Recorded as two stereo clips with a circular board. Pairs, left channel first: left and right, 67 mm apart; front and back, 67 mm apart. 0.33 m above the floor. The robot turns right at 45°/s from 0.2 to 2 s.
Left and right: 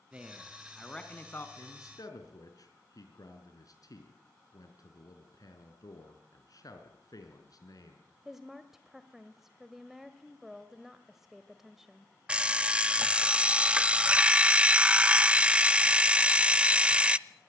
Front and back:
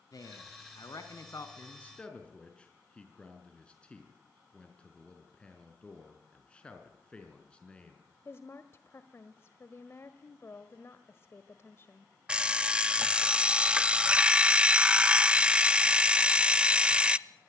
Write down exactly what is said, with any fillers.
There, I reckon it's all. Instead of which, he grounded his teeth, went to the little panel door, and shouted Phelan's name. His marked preference for the American girl did not escape attention.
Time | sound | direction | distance
0.1 | a man speaking | 15° right | 2.5 m
1.6 | a man speaking | 55° left | 5 m
8.2 | a woman speaking | 5° right | 1.3 m
12.3 | an alarm clock | 130° right | 0.6 m